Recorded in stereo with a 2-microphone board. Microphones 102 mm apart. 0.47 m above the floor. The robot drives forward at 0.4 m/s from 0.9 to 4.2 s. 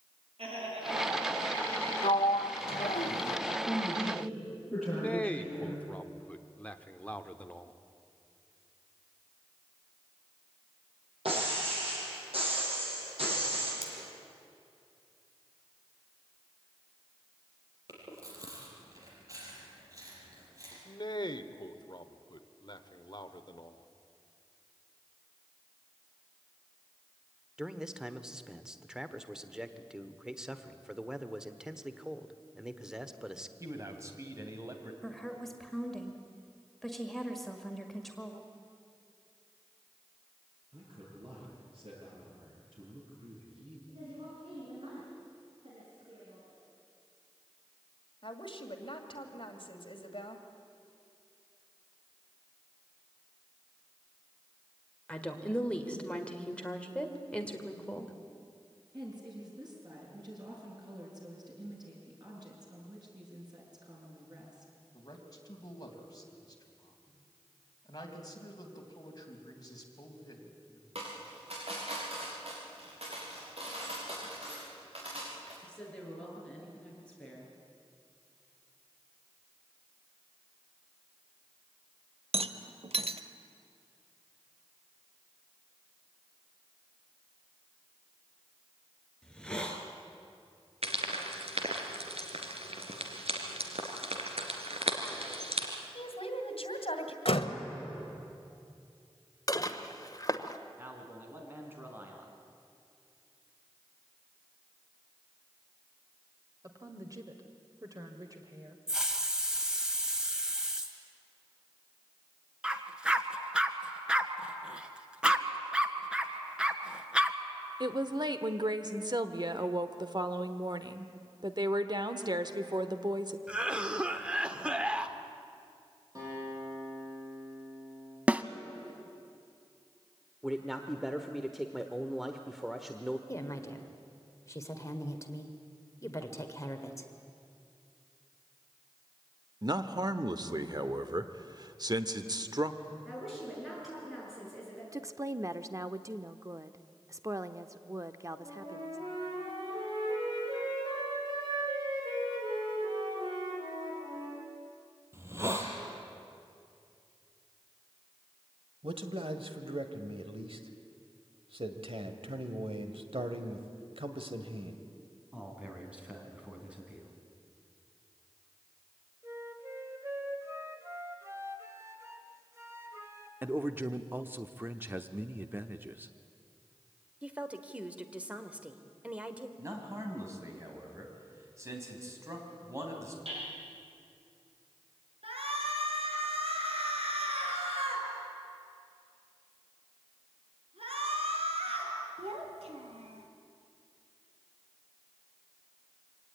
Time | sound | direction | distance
0.4 | laughter | 75° right (ahead or behind) | 5.5 m
2.0 | a sliding door | 70° left (ahead or behind) | 0.8 m
3.5 | a woman speaking | 5° left (ahead or behind) | 8 m
4.9 | a man speaking | 15° left (ahead or behind) | 1.0 m
11.2 | breaking glass | 75° right (ahead or behind) | 7.5 m
13.8 | cutlery clinking | 80° right | 2.5 m
17.9 | chewing | 30° right (ahead or behind) | 5.5 m
20.9 | a man speaking | 50° left (ahead or behind) | 1.2 m
27.6 | a man speaking | 5° right (ahead or behind) | 1.2 m
33.6 | a man speaking | 30° right (ahead or behind) | 2.5 m
35.0 | a woman speaking | centre (ahead or behind) | 1.9 m
40.7 | a man speaking | 65° right (ahead or behind) | 8 m
43.9 | a woman speaking | 65° right (ahead or behind) | 5.5 m
48.2 | a woman speaking | 55° left (ahead or behind) | 2.5 m
55.1 | a woman speaking | 15° left (ahead or behind) | 2 m
58.9 | a woman speaking | 45° right (ahead or behind) | 6 m
64.9 | a man speaking | 40° left (ahead or behind) | 3.5 m
71.0 | a dropped coin | 75° right (ahead or behind) | 8 m
75.6 | a woman speaking | 10° left (ahead or behind) | 7.5 m
82.3 | a rattle | 75° right (ahead or behind) | 0.7 m
89.2 | a hiss | 10° left (ahead or behind) | 2.5 m
90.8 | frying | 75° right (ahead or behind) | 2.5 m
96.0 | a woman speaking | 75° left (ahead or behind) | 2.5 m
97.2 | a door slam | 70° left (ahead or behind) | 1.3 m
99.5 | dishes clattering | 35° left (ahead or behind) | 1.0 m
100.8 | a man speaking | 20° right (ahead or behind) | 4 m
106.6 | a woman speaking | 35° right (ahead or behind) | 2.0 m
108.9 | a hiss | 10° right (ahead or behind) | 1.6 m
112.6 | a dog barking | 10° right (ahead or behind) | 1.3 m
117.8 | a woman speaking | 45° right (ahead or behind) | 1.2 m
123.5 | a cough | 10° right (ahead or behind) | 1.2 m
126.2 | a guitar | 35° right (ahead or behind) | 9.5 m
128.3 | a snare drum | 15° right (ahead or behind) | 0.7 m
130.4 | a man speaking | centre (ahead or behind) | 1.1 m
133.3 | a woman speaking | 30° left (ahead or behind) | 1.9 m
139.6 | a man speaking | 40° right (ahead or behind) | 1.0 m
143.1 | a woman speaking | centre (ahead or behind) | 8 m
144.9 | a woman speaking | 30° right (ahead or behind) | 0.8 m
148.3 | a flute | 50° right (ahead or behind) | 6 m
155.1 | a hiss | 25° right (ahead or behind) | 2.5 m
158.8 | a man speaking | 65° right (ahead or behind) | 1.8 m
165.3 | a man speaking | 10° right (ahead or behind) | 4 m
169.2 | a flute | 30° right (ahead or behind) | 1.8 m
173.4 | a man speaking | 20° right (ahead or behind) | 0.8 m
177.2 | a woman speaking | 10° right (ahead or behind) | 1.4 m
179.6 | a man speaking | 30° right (ahead or behind) | 4 m
183.2 | hammering | 80° right | 7.5 m
185.2 | a shout | 70° right (ahead or behind) | 5 m
192.2 | a child speaking | 80° right | 2.5 m